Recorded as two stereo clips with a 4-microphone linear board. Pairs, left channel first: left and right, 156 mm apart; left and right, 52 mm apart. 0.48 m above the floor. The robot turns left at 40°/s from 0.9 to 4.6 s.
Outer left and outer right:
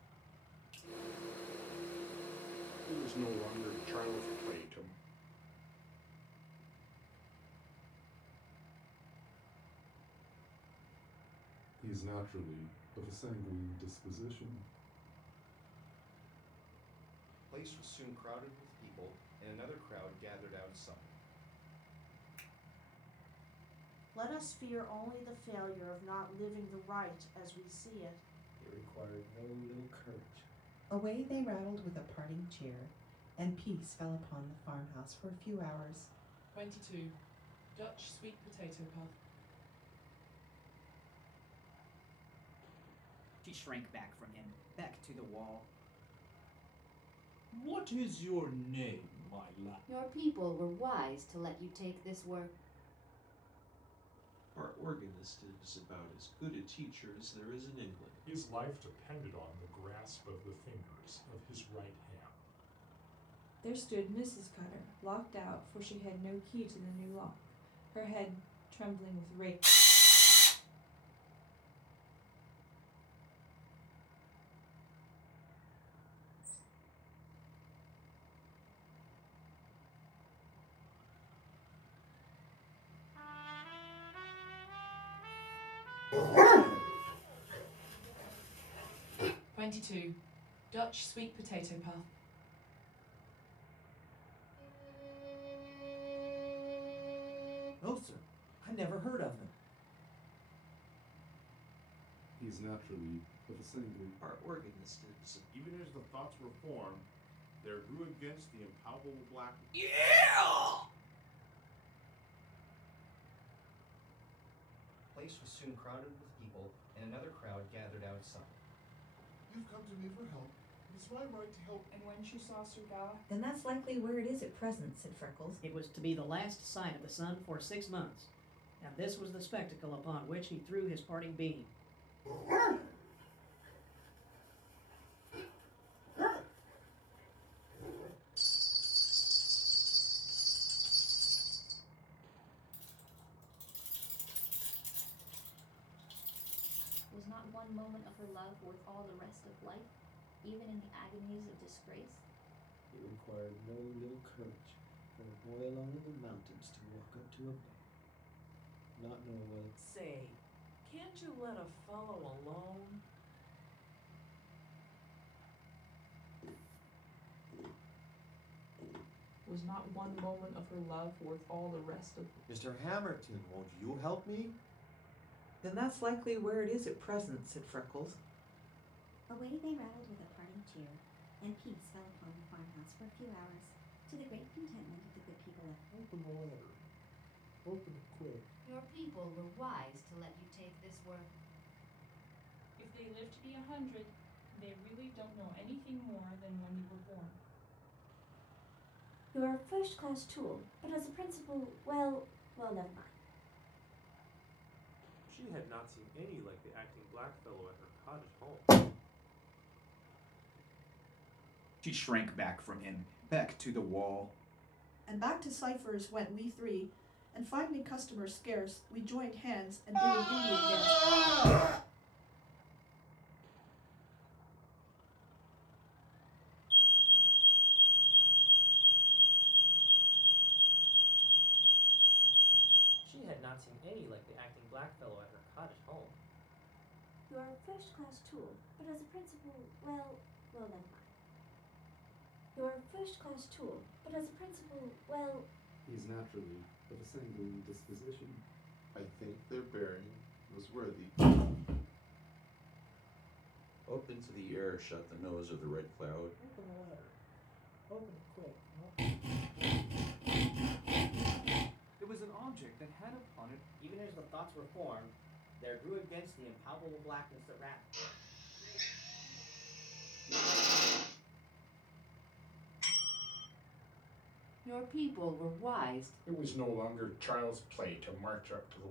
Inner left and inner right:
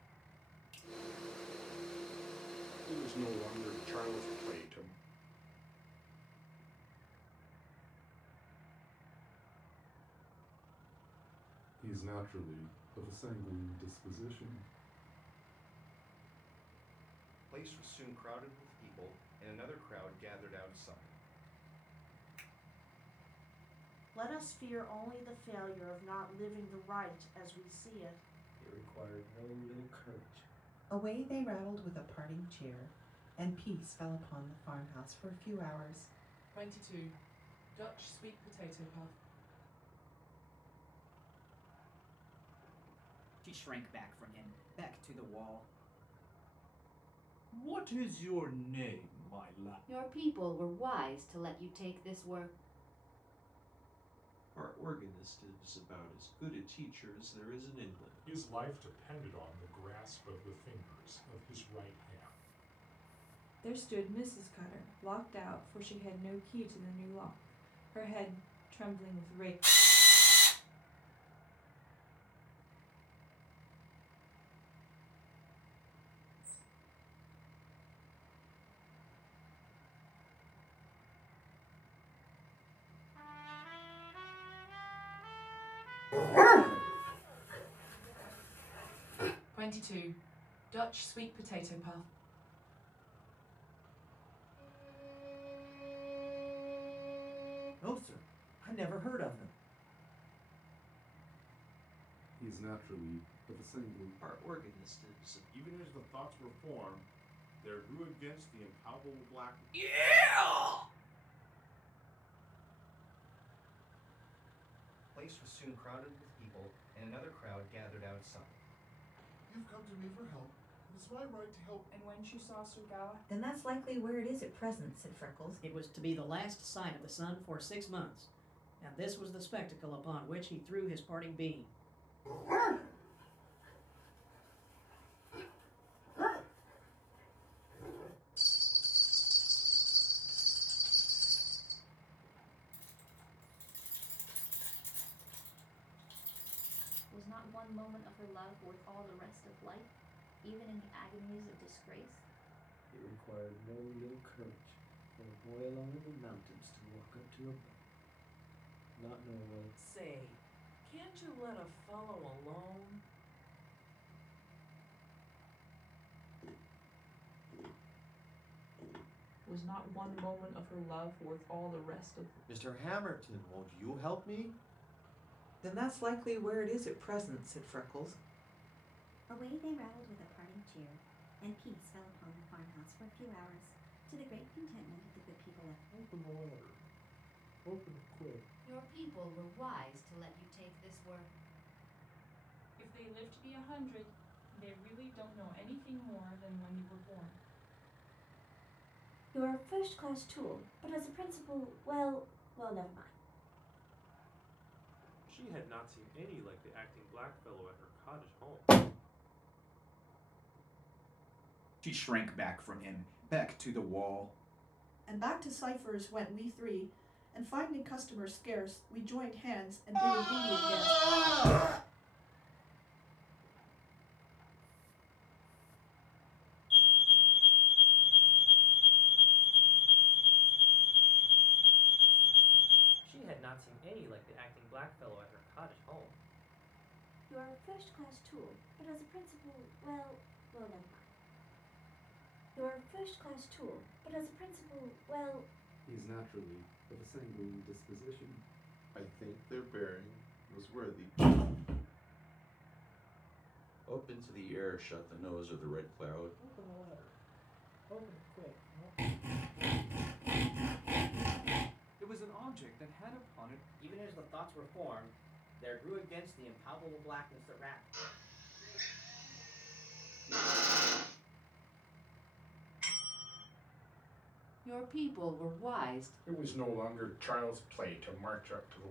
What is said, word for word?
It was no longer a child's play to He is naturally of a sanguine disposition. The place was soon crowded with people, and another crowd gathered outside. Let us fear only the failure of not living the right as we see it. It required no little courage. Away they rattled with a parting cheer, and peace fell upon the farmhouse for a few hours. twenty-two. Dutch sweet potato puff. She shrank back from him, back to the wall. What is your name, my lad? Your people were wise to let you take this work. Our organist is about as good a teacher as there is in England. His life depended on the grasp of the fingers of his right hand. There stood Missus Cutter, locked out, for she had no key to the new lock, her head trembling with rage. twenty-two. Dutch sweet potato puff. No, sir. I never heard of him. He is naturally of a sanguine. Our organist is. Even as the thoughts were formed, there grew against the impalpable blackness. Yeah! The place was soon crowded with people, and another crowd gathered outside. You've come to me for help. It is my right to help. And when she saw Sir Gower? Then that's likely where it is at present, said Freckles. It was to be the last sight of the sun for six months, and this was the spectacle upon which he threw his parting beam. Was not one moment of her love worth all the rest of life, even in the agonies of disgrace? It required no little courage for a boy alone in the mountains to walk up to a boat, not knowing what. Say, can't you let a fellow alone? Was not one moment of her love worth all the rest of... Mister Hammerton, won't you help me? Then that's likely where it is at present, said Freckles. Away they rattled with a parting cheer, and peace fell upon the farmhouse for a few hours, to the great contentment of the good people of... Open the water. Open it quick. Your people were wise to let you take this work. If they live to be a hundred, they really don't know anything more than when you were born. You're a first-class tool, but as a principal, well, well, never mind. She had not seen any like the acting blackfellow at her cottage home. She shrank back from him, back to the wall. And back to Cypher's went we three, and finding customers scarce, we joined hands and did an Indian dance. She had not seen any like the acting blackfellow at her cottage home. You are a first-class tool, but as a principal, well, well, never mind. You are a first-class tool, but as a principal, well... He is naturally of a sanguine disposition. I think their bearing was worthy. Open to the air, shut the nose of the red cloud. Open the letter. Open it quick. It was an object that had upon it, even as the thoughts were formed, there grew against the impalpable blackness that wrapped. Your people were wise. It was no longer child's play to march up to the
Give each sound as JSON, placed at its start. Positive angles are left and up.
{"t": 0.7, "sound": "dripping", "side_deg": -5, "distance_m": 1.6}
{"t": 2.9, "sound": "a man speaking", "side_deg": 5, "distance_m": 0.7}
{"t": 11.8, "sound": "a man speaking", "side_deg": -30, "distance_m": 1.4}
{"t": 17.5, "sound": "a man speaking", "side_deg": -30, "distance_m": 0.9}
{"t": 22.4, "sound": "a finger snap", "side_deg": -15, "distance_m": 1.5}
{"t": 24.1, "sound": "a woman speaking", "side_deg": 25, "distance_m": 1.0}
{"t": 28.6, "sound": "a man speaking", "side_deg": 20, "distance_m": 1.6}
{"t": 30.9, "sound": "a woman speaking", "side_deg": 35, "distance_m": 1.9}
{"t": 36.5, "sound": "a woman speaking", "side_deg": 50, "distance_m": 1.8}
{"t": 43.4, "sound": "a man speaking", "side_deg": 0, "distance_m": 0.7}
{"t": 47.5, "sound": "a man speaking", "side_deg": 40, "distance_m": 0.9}
{"t": 49.9, "sound": "a woman speaking", "side_deg": -25, "distance_m": 1.0}
{"t": 54.5, "sound": "a man speaking", "side_deg": 40, "distance_m": 1.7}
{"t": 58.3, "sound": "a man speaking", "side_deg": 20, "distance_m": 2.0}
{"t": 63.6, "sound": "a woman speaking", "side_deg": 30, "distance_m": 0.9}
{"t": 69.6, "sound": "a drill", "side_deg": 50, "distance_m": 2.5}
{"t": 76.4, "sound": "a bird", "side_deg": 35, "distance_m": 1.7}
{"t": 83.2, "sound": "a trumpet", "side_deg": -5, "distance_m": 1.1}
{"t": 86.1, "sound": "a dog barking", "side_deg": 50, "distance_m": 0.7}
{"t": 89.5, "sound": "a woman speaking", "side_deg": 50, "distance_m": 2.5}
{"t": 94.6, "sound": "a violin", "side_deg": 30, "distance_m": 1.2}
{"t": 97.8, "sound": "a man speaking", "side_deg": 30, "distance_m": 0.9}
{"t": 102.4, "sound": "a man speaking", "side_deg": -50, "distance_m": 1.0}
{"t": 104.2, "sound": "a man speaking", "side_deg": -20, "distance_m": 0.9}
{"t": 105.5, "sound": "a man speaking", "side_deg": 0, "distance_m": 1.3}
{"t": 109.7, "sound": "a shout", "side_deg": -25, "distance_m": 0.9}
{"t": 115.2, "sound": "a man speaking", "side_deg": 30, "distance_m": 2.0}
{"t": 119.5, "sound": "a man speaking", "side_deg": 45, "distance_m": 2.5}
{"t": 121.9, "sound": "a woman speaking", "side_deg": 50, "distance_m": 2.0}
{"t": 123.3, "sound": "a woman speaking", "side_deg": 35, "distance_m": 2.0}
{"t": 125.6, "sound": "a man speaking", "side_deg": 10, "distance_m": 0.9}
{"t": 132.2, "sound": "a dog barking", "side_deg": 65, "distance_m": 2.0}
{"t": 138.4, "sound": "a bell", "side_deg": 45, "distance_m": 2.5}
{"t": 142.7, "sound": "keys jangling", "side_deg": 50, "distance_m": 1.2}
{"t": 147.1, "sound": "a woman speaking", "side_deg": 20, "distance_m": 1.1}
{"t": 152.9, "sound": "a man speaking", "side_deg": 40, "distance_m": 1.0}
{"t": 159.8, "sound": "a woman speaking", "side_deg": 0, "distance_m": 1.0}
{"t": 166.4, "sound": "tapping", "side_deg": 35, "distance_m": 1.8}
{"t": 169.5, "sound": "a woman speaking", "side_deg": 25, "distance_m": 1.5}
{"t": 172.5, "sound": "a man speaking", "side_deg": 20, "distance_m": 0.7}
{"t": 175.6, "sound": "a woman speaking", "side_deg": -10, "distance_m": 0.7}
{"t": 179.3, "sound": "a woman speaking", "side_deg": 30, "distance_m": 1.0}
{"t": 185.9, "sound": "a man speaking", "side_deg": 30, "distance_m": 0.9}
{"t": 188.7, "sound": "a woman speaking", "side_deg": 5, "distance_m": 1.6}
{"t": 192.8, "sound": "a woman speaking", "side_deg": 45, "distance_m": 2.0}
{"t": 199.3, "sound": "a woman speaking", "side_deg": 15, "distance_m": 1.6}
{"t": 205.3, "sound": "a man speaking", "side_deg": -20, "distance_m": 0.7}
{"t": 208.7, "sound": "a door slam", "side_deg": 20, "distance_m": 0.5}
{"t": 211.8, "sound": "a man speaking", "side_deg": 5, "distance_m": 0.9}
{"t": 215.1, "sound": "a woman speaking", "side_deg": 0, "distance_m": 1.4}
{"t": 219.9, "sound": "a scream", "side_deg": 10, "distance_m": 0.7}
{"t": 226.7, "sound": "a fire alarm", "side_deg": 15, "distance_m": 1.7}
{"t": 233.1, "sound": "a man speaking", "side_deg": -30, "distance_m": 0.8}
{"t": 237.3, "sound": "a woman speaking", "side_deg": 20, "distance_m": 1.0}
{"t": 242.6, "sound": "a woman speaking", "side_deg": 30, "distance_m": 1.8}
{"t": 245.8, "sound": "a man speaking", "side_deg": 25, "distance_m": 0.9}
{"t": 248.9, "sound": "a man speaking", "side_deg": 25, "distance_m": 0.8}
{"t": 251.2, "sound": "a thud", "side_deg": 25, "distance_m": 1.2}
{"t": 253.9, "sound": "a man speaking", "side_deg": 20, "distance_m": 1.1}
{"t": 256.4, "sound": "a man speaking", "side_deg": 20, "distance_m": 1.4}
{"t": 259.0, "sound": "sawing", "side_deg": -45, "distance_m": 0.9}
{"t": 262.0, "sound": "a man speaking", "side_deg": -15, "distance_m": 0.7}
{"t": 263.8, "sound": "a man speaking", "side_deg": 20, "distance_m": 1.2}
{"t": 267.9, "sound": "a drill", "side_deg": -50, "distance_m": 1.2}
{"t": 272.8, "sound": "a bell", "side_deg": -20, "distance_m": 1.5}
{"t": 274.6, "sound": "a woman speaking", "side_deg": 10, "distance_m": 0.7}
{"t": 276.3, "sound": "a man speaking", "side_deg": 35, "distance_m": 1.4}